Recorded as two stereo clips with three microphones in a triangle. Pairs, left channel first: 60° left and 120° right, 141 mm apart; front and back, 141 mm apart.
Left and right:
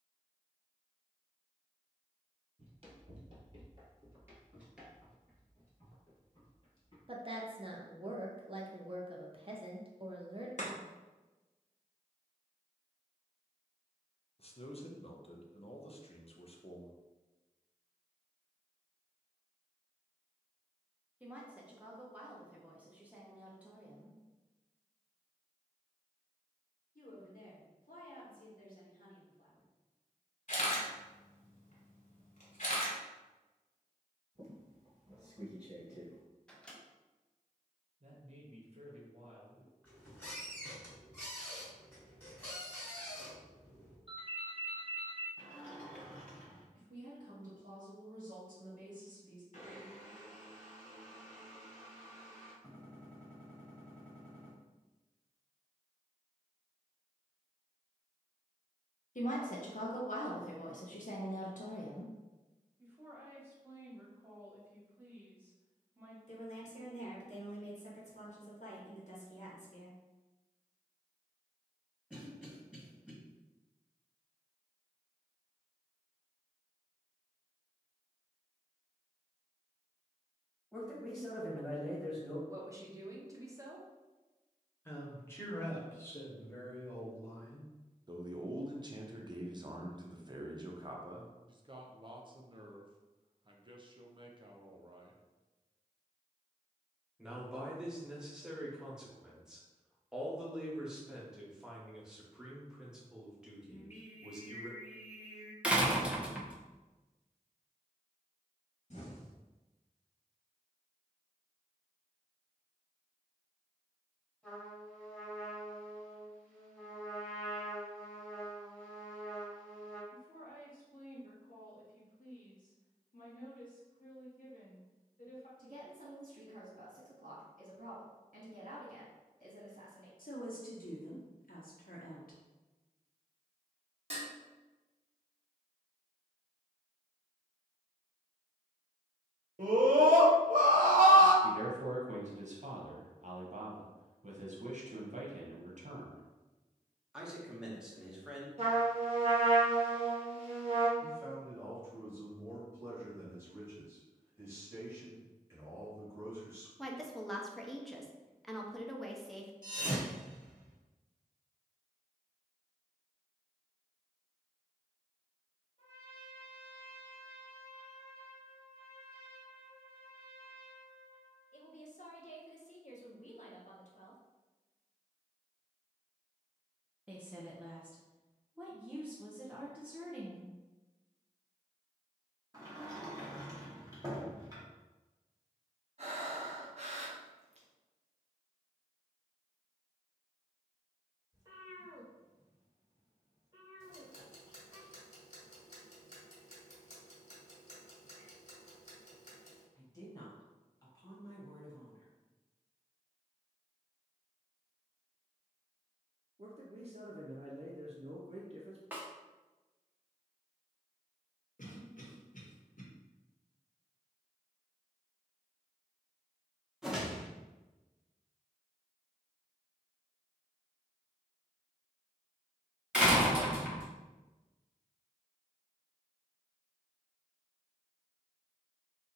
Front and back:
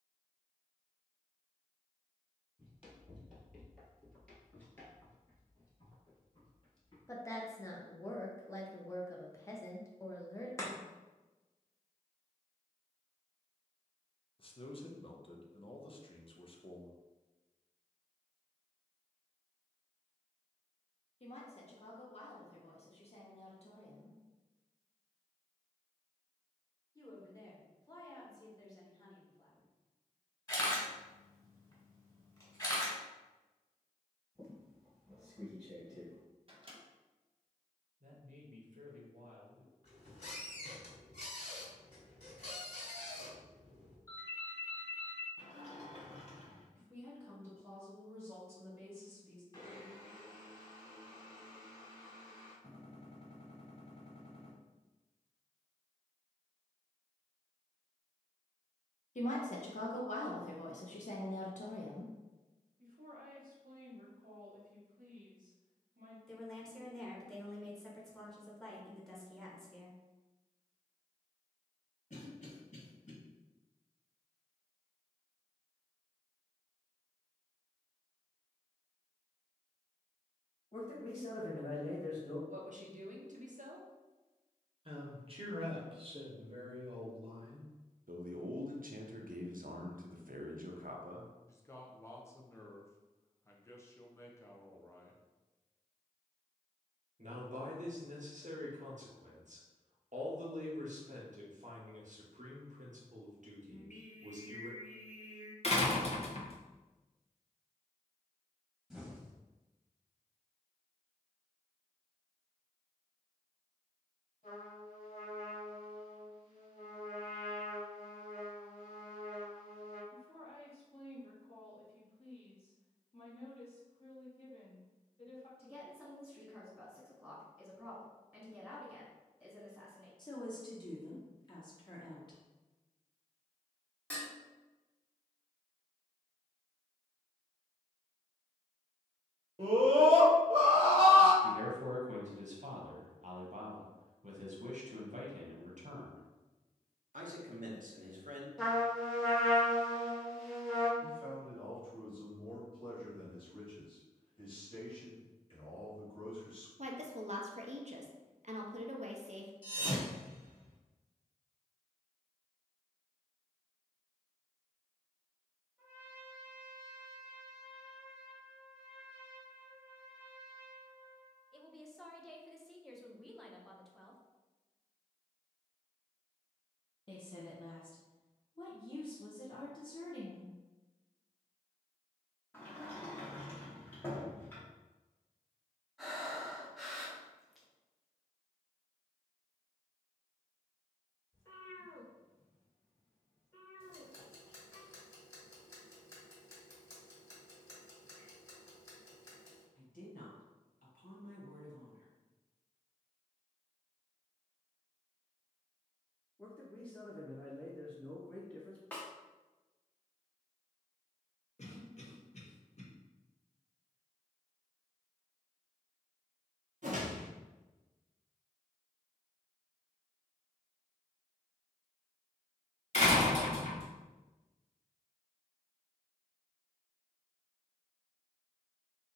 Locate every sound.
2.6 s running footsteps: 105° right, 1.8 m; by 7.0 s 30° left, 1.7 m
7.1 s a woman speaking: 65° right, 0.7 m
10.6 s chopping: 65° left, 1.0 m
14.4 s a man speaking: 35° left, 0.5 m
21.2 s a woman speaking: 40° right, 0.9 m
26.9 s a woman speaking: 65° left, 1.1 m
30.5 s a camera shutter: 60° left, 1.7 m
34.4 s a squeak: 100° right, 1.9 m
36.5 s a microwave: 140° left, 0.6 m
38.0 s a man speaking: 160° right, 0.8 m
39.8 s a squeak: 15° right, 1.7 m
44.1 s a ringtone: 65° right, 1.2 m
45.4 s a sliding door: 20° right, 1.7 m
46.8 s a woman speaking: 105° right, 1.2 m
49.5 s a blender: 55° left, 1.7 m
52.6 s a gunshot: 15° right, 1.7 m
59.1 s a woman speaking: 35° left, 0.6 m
62.8 s a woman speaking: 165° left, 1.0 m
66.3 s a woman speaking: 85° left, 1.0 m
72.1 s a cough: 30° right, 1.7 m
80.7 s a man speaking: 30° right, 1.6 m
82.5 s a woman speaking: 175° left, 0.6 m
84.8 s a man speaking: 130° left, 1.0 m
88.1 s a man speaking: 175° right, 0.6 m
91.5 s a man speaking: 65° right, 0.6 m
97.2 s a man speaking: 155° left, 0.9 m
103.7 s singing: 25° left, 0.7 m
105.6 s a door slam: 40° right, 0.6 m
108.9 s an explosion: 95° left, 1.0 m
114.4 s a trumpet: 25° right, 1.7 m
120.1 s a woman speaking: 45° left, 1.1 m
125.6 s a woman speaking: 100° right, 1.6 m
130.2 s a woman speaking: 60° left, 1.0 m
134.1 s dishes clattering: 80° right, 1.2 m
139.6 s a scream: 135° right, 0.9 m
141.4 s a man speaking: 150° right, 0.9 m
147.1 s a man speaking: 155° left, 0.8 m
148.6 s a trumpet: 90° right, 1.0 m
151.0 s a man speaking: 45° right, 1.4 m
156.8 s a woman speaking: 150° left, 0.6 m
159.6 s a thud: 40° right, 2.0 m
165.8 s a trumpet: 100° left, 1.0 m
171.5 s a woman speaking: 90° left, 0.7 m
177.1 s a woman speaking: 40° right, 0.7 m
182.5 s a sliding door: 65° right, 1.0 m
186.0 s breathing: 90° right, 0.7 m
191.3 s a cat meowing: 65° right, 1.7 m
193.8 s ticking: 65° left, 1.5 m
199.8 s a woman speaking: 5° right, 1.3 m
206.4 s a man speaking: 80° right, 0.5 m
208.9 s a snare drum: 60° right, 0.8 m
211.6 s a cough: 35° left, 1.0 m
216.8 s a whoosh: 155° left, 0.7 m
222.9 s a door slam: 35° right, 1.6 m